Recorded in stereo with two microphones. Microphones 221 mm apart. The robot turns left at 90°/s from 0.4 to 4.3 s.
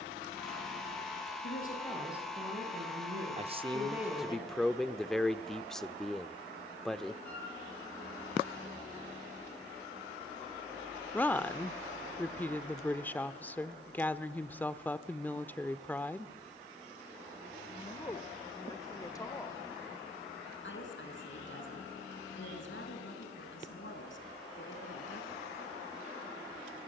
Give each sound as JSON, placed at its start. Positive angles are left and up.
{"t": 1.4, "sound": "a woman speaking", "azimuth_deg": 55, "distance_m": 8.5}
{"t": 3.4, "sound": "a man speaking", "side_deg": -30, "distance_m": 0.9}
{"t": 7.2, "sound": "a flute", "side_deg": -85, "distance_m": 10.0}
{"t": 11.1, "sound": "a woman speaking", "side_deg": 10, "distance_m": 0.8}
{"t": 17.7, "sound": "a woman speaking", "side_deg": 15, "distance_m": 1.4}
{"t": 20.6, "sound": "a woman speaking", "side_deg": 60, "distance_m": 4.5}